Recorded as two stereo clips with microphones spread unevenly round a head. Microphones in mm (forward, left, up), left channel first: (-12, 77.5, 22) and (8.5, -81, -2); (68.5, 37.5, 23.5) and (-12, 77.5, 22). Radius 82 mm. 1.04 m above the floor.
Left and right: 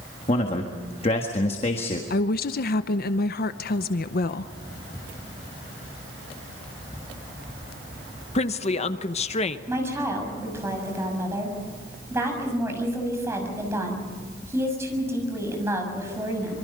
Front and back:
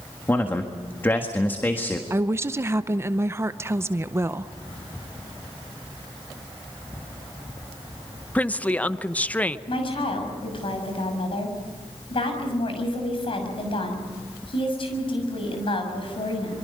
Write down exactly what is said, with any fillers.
One of them, dressed in a spacesuit. I wish it to happen, and my heart tells me it will. Princely unconstrained. My child, replied the godmother, that is more easily said than done. He is too deeply in love with Florina.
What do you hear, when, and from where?
0.3 s a man speaking: 40° left, 1.7 m
2.1 s a woman speaking: 105° left, 0.7 m
8.3 s a woman speaking: 45° left, 1.0 m
9.7 s a woman speaking: 5° right, 6 m